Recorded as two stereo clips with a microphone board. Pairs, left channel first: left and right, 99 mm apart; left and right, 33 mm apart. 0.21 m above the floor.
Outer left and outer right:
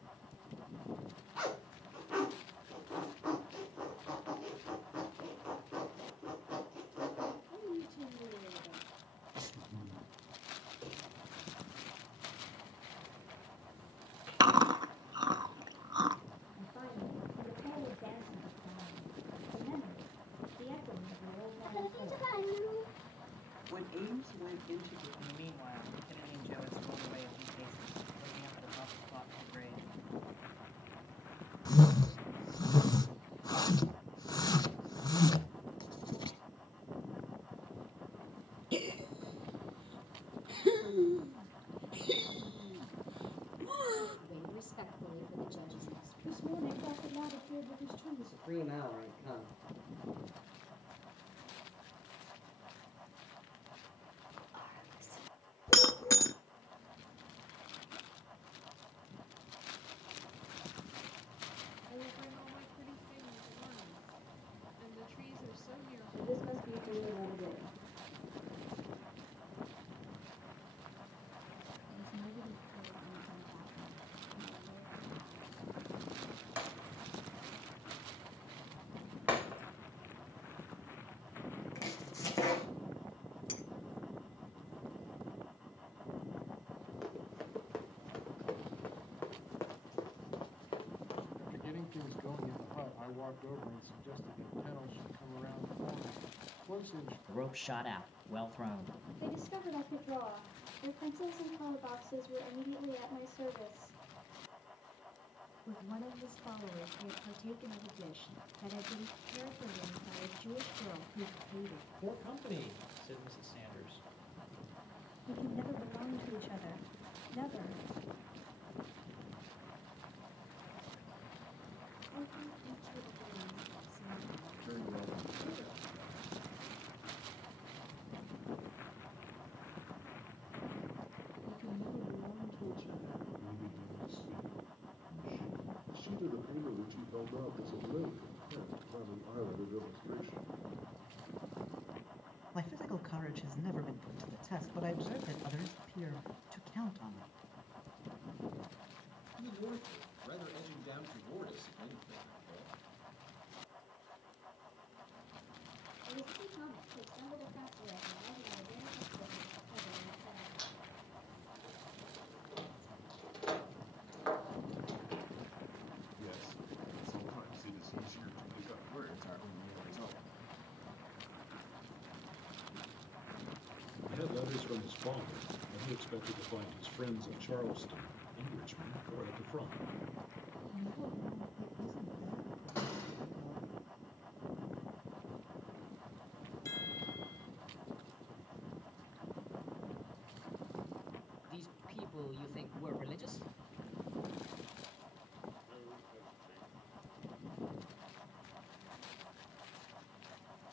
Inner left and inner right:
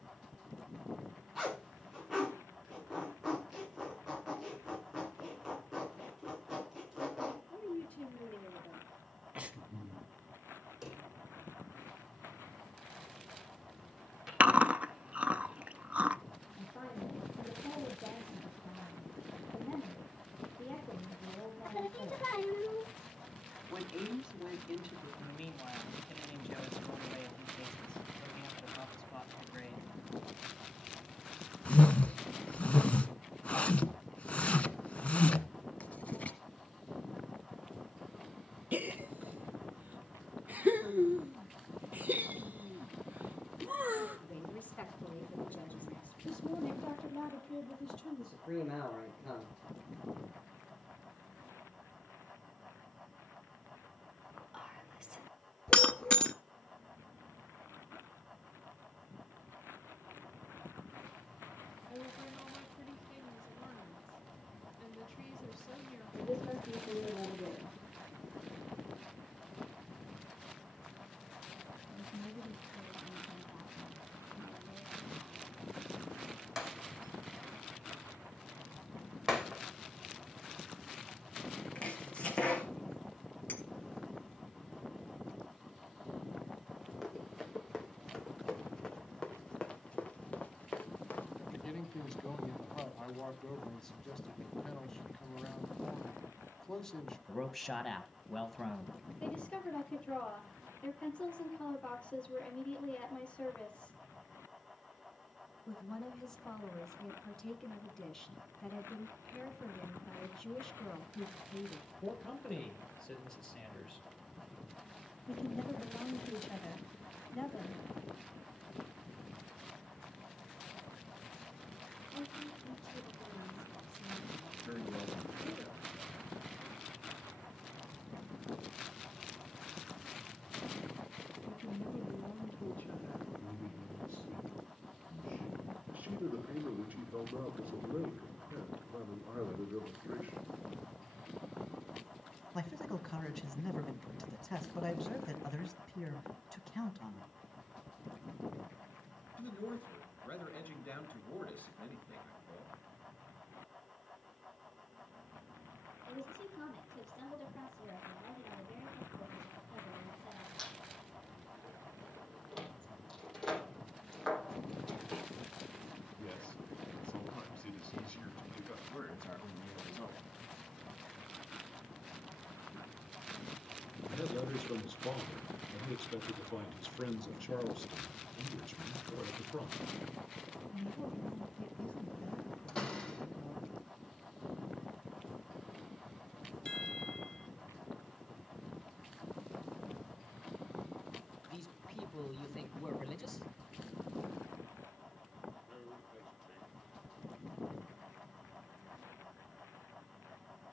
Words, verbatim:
When Amy's went into the... In the meanwhile, Kennedy and Joe had strolled away a few paces, looking up at a soft spot in the grave. Very respectfully for the judge's rest. This morning, Doctor Ladd appeared with his chum. The supreme hour had come. This must be for the other day. There's nobody killed in the gunfire. Getting things going in the hut, I walked over and suggested that Pennell should come around the corner. Close-ish. The rope shot out, well thrown. They discovered I could draw. Their pencils and color boxes were immediately at my service. With one of his followers, he had partaken of a dish that had been prepared for him by a Jewish girl who hated. Poor company, said Missus Sanders. We can never belong to each other. Never. I think you two are belonging to the same family. Very well prepared. We can never belong to each other. Amy began to speak. And she, she to the paper which he held up as a link of pen around an island of illustration. My physical courage has never been put to the test, but I observe that others appear to count on it. To the northward, rather edging down toward us, if anything, I thought. It was Tim Thomas who stumbled across Europe and landed on the very festival grounds of Puzzle in itself. Yes, but sometimes it is easier to pick up words are only a result. He had letters from his father, and he expected to find his friends of Charleston, in Richmond, or at the front. Never mind, it isn't that hard, he thought. These people you think were religious? No hesitation.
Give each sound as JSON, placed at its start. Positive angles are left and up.
{"t": 1.4, "sound": "a zipper", "side_deg": -10, "distance_m": 8.5}
{"t": 7.5, "sound": "a woman speaking", "side_deg": 35, "distance_m": 4.0}
{"t": 9.3, "sound": "breathing", "side_deg": -45, "distance_m": 1.5}
{"t": 10.8, "sound": "a drawer", "side_deg": -15, "distance_m": 5.0}
{"t": 14.4, "sound": "chewing", "side_deg": -45, "distance_m": 0.7}
{"t": 16.6, "sound": "a woman speaking", "side_deg": 10, "distance_m": 4.5}
{"t": 21.6, "sound": "singing", "side_deg": 35, "distance_m": 0.5}
{"t": 23.7, "sound": "a woman speaking", "side_deg": -30, "distance_m": 1.6}
{"t": 25.2, "sound": "a man speaking", "side_deg": 25, "distance_m": 1.2}
{"t": 31.6, "sound": "a whoosh", "side_deg": 45, "distance_m": 0.7}
{"t": 35.8, "sound": "writing", "side_deg": 50, "distance_m": 1.7}
{"t": 38.7, "sound": "a gasp", "side_deg": -60, "distance_m": 1.0}
{"t": 44.2, "sound": "a woman speaking", "side_deg": 55, "distance_m": 2.5}
{"t": 46.2, "sound": "a woman speaking", "side_deg": 15, "distance_m": 6.0}
{"t": 48.2, "sound": "a man speaking", "side_deg": 0, "distance_m": 4.0}
{"t": 54.3, "sound": "whispering", "side_deg": -20, "distance_m": 4.0}
{"t": 55.7, "sound": "breaking glass", "side_deg": 30, "distance_m": 0.6}
{"t": 61.9, "sound": "a woman speaking", "side_deg": 5, "distance_m": 4.0}
{"t": 66.2, "sound": "a woman speaking", "side_deg": 10, "distance_m": 8.5}
{"t": 71.9, "sound": "a woman speaking", "side_deg": -30, "distance_m": 1.4}
{"t": 76.6, "sound": "breaking glass", "side_deg": -15, "distance_m": 5.5}
{"t": 81.8, "sound": "chopping", "side_deg": 35, "distance_m": 3.0}
{"t": 83.5, "sound": "a clink", "side_deg": 60, "distance_m": 2.5}
{"t": 87.0, "sound": "running footsteps", "side_deg": 0, "distance_m": 4.5}
{"t": 91.4, "sound": "a man speaking", "side_deg": 15, "distance_m": 1.2}
{"t": 97.3, "sound": "a man speaking", "side_deg": 0, "distance_m": 1.0}
{"t": 99.2, "sound": "a woman speaking", "side_deg": 30, "distance_m": 4.5}
{"t": 105.7, "sound": "a woman speaking", "side_deg": 10, "distance_m": 2.0}
{"t": 112.0, "sound": "a man speaking", "side_deg": 15, "distance_m": 4.5}
{"t": 115.3, "sound": "a woman speaking", "side_deg": 20, "distance_m": 1.5}
{"t": 122.1, "sound": "a woman speaking", "side_deg": 10, "distance_m": 9.0}
{"t": 124.6, "sound": "a man speaking", "side_deg": -50, "distance_m": 2.5}
{"t": 131.4, "sound": "a woman speaking", "side_deg": 50, "distance_m": 2.0}
{"t": 133.4, "sound": "a man speaking", "side_deg": 15, "distance_m": 3.5}
{"t": 135.9, "sound": "a man speaking", "side_deg": -50, "distance_m": 2.5}
{"t": 142.5, "sound": "a man speaking", "side_deg": 10, "distance_m": 1.3}
{"t": 149.4, "sound": "a man speaking", "side_deg": 60, "distance_m": 2.5}
{"t": 156.1, "sound": "a woman speaking", "side_deg": 5, "distance_m": 5.0}
{"t": 160.6, "sound": "a squeak", "side_deg": 10, "distance_m": 5.0}
{"t": 166.2, "sound": "a man speaking", "side_deg": 35, "distance_m": 2.0}
{"t": 168.9, "sound": "a man speaking", "side_deg": 35, "distance_m": 1.8}
{"t": 174.1, "sound": "a man speaking", "side_deg": 10, "distance_m": 3.0}
{"t": 180.7, "sound": "a woman speaking", "side_deg": 35, "distance_m": 4.5}
{"t": 182.7, "sound": "a door slam", "side_deg": 20, "distance_m": 5.5}
{"t": 186.7, "sound": "a chime", "side_deg": 30, "distance_m": 0.6}
{"t": 191.5, "sound": "a man speaking", "side_deg": 10, "distance_m": 1.2}
{"t": 195.7, "sound": "a man speaking", "side_deg": -5, "distance_m": 5.5}